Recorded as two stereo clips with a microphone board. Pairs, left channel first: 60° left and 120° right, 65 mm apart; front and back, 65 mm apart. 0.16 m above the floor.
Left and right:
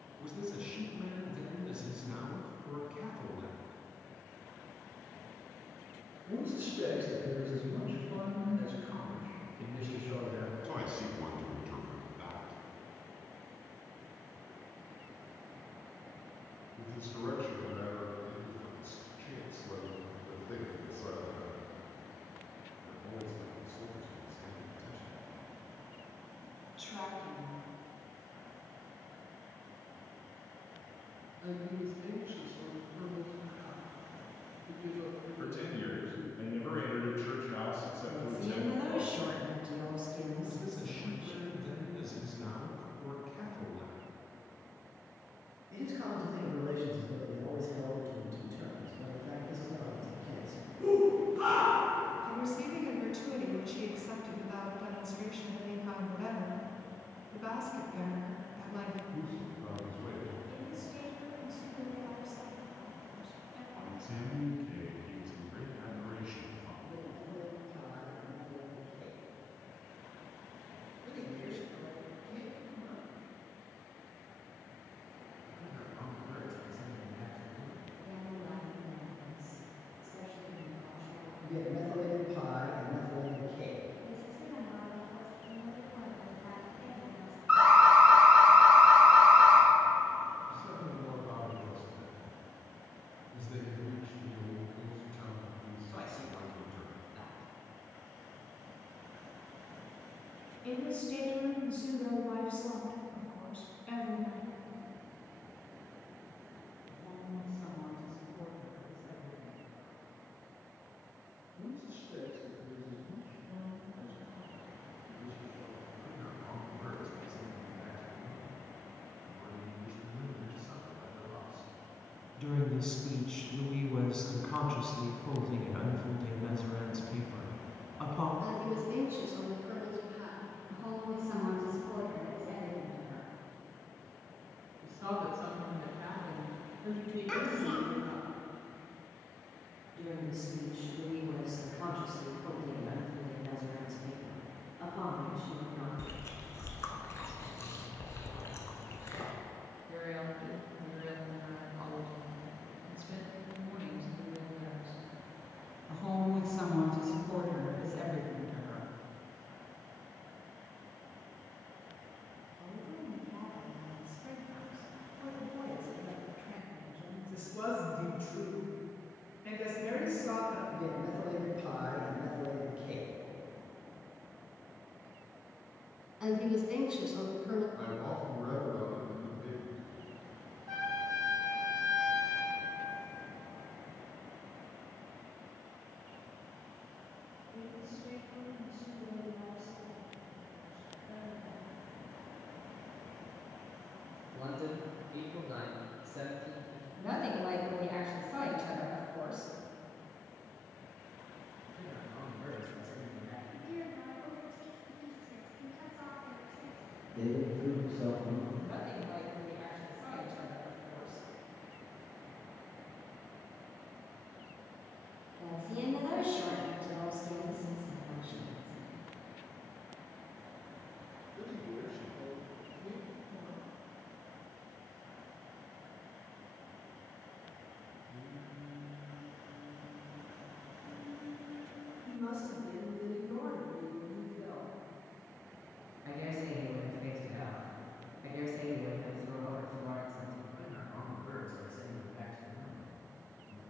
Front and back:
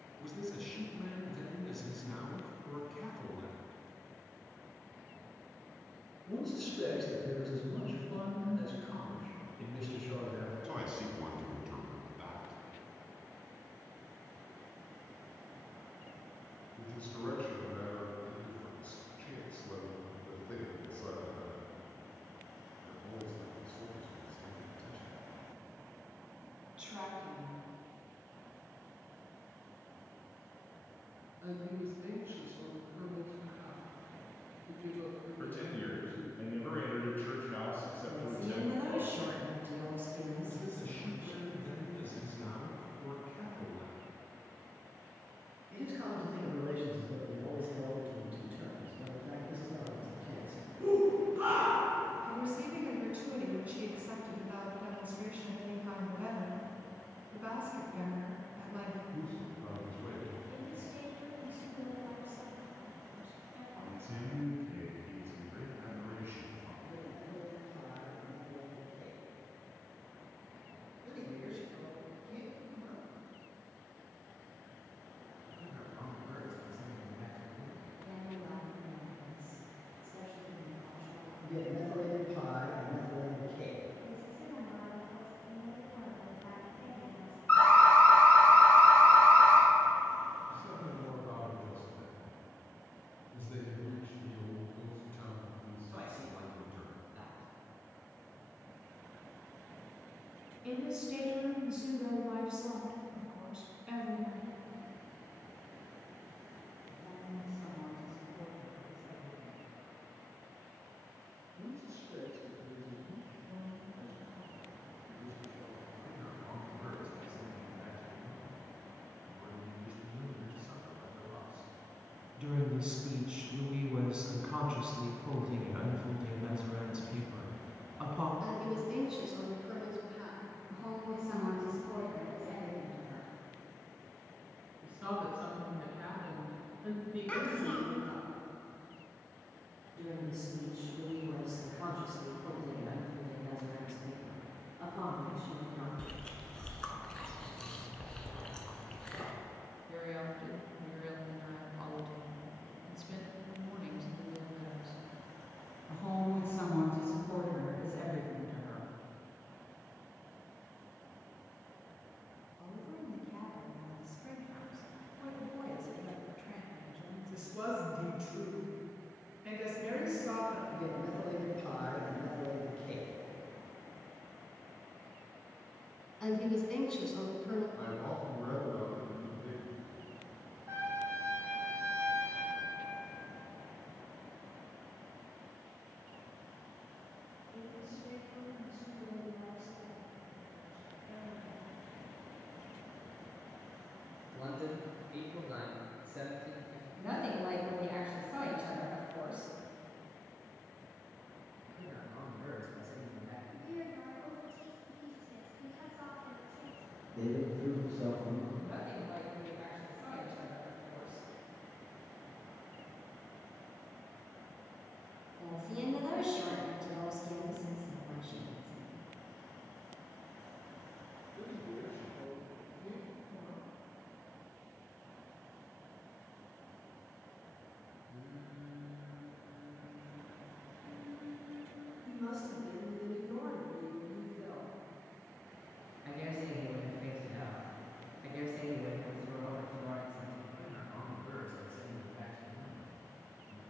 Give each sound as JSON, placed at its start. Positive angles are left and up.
{"t": 0.2, "sound": "a man speaking", "azimuth_deg": -85, "distance_m": 1.0}
{"t": 6.3, "sound": "a man speaking", "azimuth_deg": -85, "distance_m": 2.0}
{"t": 10.6, "sound": "a man speaking", "azimuth_deg": -135, "distance_m": 1.0}
{"t": 16.8, "sound": "a man speaking", "azimuth_deg": 50, "distance_m": 1.5}
{"t": 22.9, "sound": "a man speaking", "azimuth_deg": 60, "distance_m": 1.4}
{"t": 26.8, "sound": "a woman speaking", "azimuth_deg": 155, "distance_m": 1.0}
{"t": 31.4, "sound": "a woman speaking", "azimuth_deg": -150, "distance_m": 1.5}
{"t": 35.4, "sound": "a man speaking", "azimuth_deg": 50, "distance_m": 1.8}
{"t": 38.1, "sound": "a woman speaking", "azimuth_deg": -175, "distance_m": 1.3}
{"t": 40.4, "sound": "a man speaking", "azimuth_deg": -20, "distance_m": 1.7}
{"t": 45.7, "sound": "a man speaking", "azimuth_deg": -120, "distance_m": 2.0}
{"t": 50.8, "sound": "a shout", "azimuth_deg": 170, "distance_m": 1.9}
{"t": 52.2, "sound": "a woman speaking", "azimuth_deg": 145, "distance_m": 1.5}
{"t": 59.1, "sound": "a man speaking", "azimuth_deg": 35, "distance_m": 1.1}
{"t": 60.5, "sound": "a woman speaking", "azimuth_deg": 155, "distance_m": 1.6}
{"t": 63.7, "sound": "a man speaking", "azimuth_deg": 175, "distance_m": 1.4}
{"t": 66.8, "sound": "a man speaking", "azimuth_deg": -10, "distance_m": 1.7}
{"t": 71.0, "sound": "a man speaking", "azimuth_deg": 140, "distance_m": 1.0}
{"t": 75.5, "sound": "a man speaking", "azimuth_deg": 140, "distance_m": 1.3}
{"t": 78.0, "sound": "a woman speaking", "azimuth_deg": 55, "distance_m": 1.9}
{"t": 81.4, "sound": "a man speaking", "azimuth_deg": -60, "distance_m": 1.5}
{"t": 84.0, "sound": "a woman speaking", "azimuth_deg": -15, "distance_m": 1.3}
{"t": 87.5, "sound": "an alarm", "azimuth_deg": -50, "distance_m": 1.1}
{"t": 90.5, "sound": "a man speaking", "azimuth_deg": 20, "distance_m": 1.6}
{"t": 95.9, "sound": "a man speaking", "azimuth_deg": 135, "distance_m": 2.0}
{"t": 100.6, "sound": "a woman speaking", "azimuth_deg": 115, "distance_m": 1.4}
{"t": 106.9, "sound": "a woman speaking", "azimuth_deg": 110, "distance_m": 1.2}
{"t": 111.5, "sound": "a man speaking", "azimuth_deg": -165, "distance_m": 1.7}
{"t": 115.9, "sound": "a man speaking", "azimuth_deg": -155, "distance_m": 1.4}
{"t": 122.4, "sound": "a woman speaking", "azimuth_deg": 130, "distance_m": 1.1}
{"t": 128.4, "sound": "a woman speaking", "azimuth_deg": -105, "distance_m": 1.5}
{"t": 130.7, "sound": "a woman speaking", "azimuth_deg": -105, "distance_m": 1.3}
{"t": 134.8, "sound": "a woman speaking", "azimuth_deg": -115, "distance_m": 1.7}
{"t": 137.3, "sound": "a child speaking", "azimuth_deg": -5, "distance_m": 0.6}
{"t": 139.9, "sound": "a woman speaking", "azimuth_deg": 135, "distance_m": 1.9}
{"t": 146.0, "sound": "chewing", "azimuth_deg": 75, "distance_m": 0.6}
{"t": 149.9, "sound": "a woman speaking", "azimuth_deg": -100, "distance_m": 1.1}
{"t": 155.9, "sound": "a woman speaking", "azimuth_deg": -15, "distance_m": 1.5}
{"t": 162.6, "sound": "a woman speaking", "azimuth_deg": -80, "distance_m": 1.1}
{"t": 167.3, "sound": "a woman speaking", "azimuth_deg": 105, "distance_m": 2.0}
{"t": 170.7, "sound": "a man speaking", "azimuth_deg": -60, "distance_m": 1.5}
{"t": 176.2, "sound": "a woman speaking", "azimuth_deg": -60, "distance_m": 1.0}
{"t": 177.8, "sound": "a man speaking", "azimuth_deg": -25, "distance_m": 1.3}
{"t": 180.7, "sound": "a trumpet", "azimuth_deg": -130, "distance_m": 1.0}
{"t": 187.5, "sound": "a woman speaking", "azimuth_deg": 45, "distance_m": 1.8}
{"t": 194.3, "sound": "a man speaking", "azimuth_deg": -115, "distance_m": 2.0}
{"t": 197.0, "sound": "a woman speaking", "azimuth_deg": -165, "distance_m": 1.2}
{"t": 201.6, "sound": "a man speaking", "azimuth_deg": 165, "distance_m": 2.0}
{"t": 203.5, "sound": "a woman speaking", "azimuth_deg": -165, "distance_m": 1.7}
{"t": 207.1, "sound": "a man speaking", "azimuth_deg": -160, "distance_m": 1.6}
{"t": 208.6, "sound": "a woman speaking", "azimuth_deg": -160, "distance_m": 1.7}
{"t": 215.4, "sound": "a woman speaking", "azimuth_deg": -115, "distance_m": 1.5}
{"t": 221.3, "sound": "a man speaking", "azimuth_deg": -25, "distance_m": 1.9}
{"t": 228.1, "sound": "singing", "azimuth_deg": 115, "distance_m": 1.1}
{"t": 232.1, "sound": "a woman speaking", "azimuth_deg": 90, "distance_m": 1.5}
{"t": 236.1, "sound": "a man speaking", "azimuth_deg": -110, "distance_m": 1.9}
{"t": 240.4, "sound": "a man speaking", "azimuth_deg": 25, "distance_m": 1.2}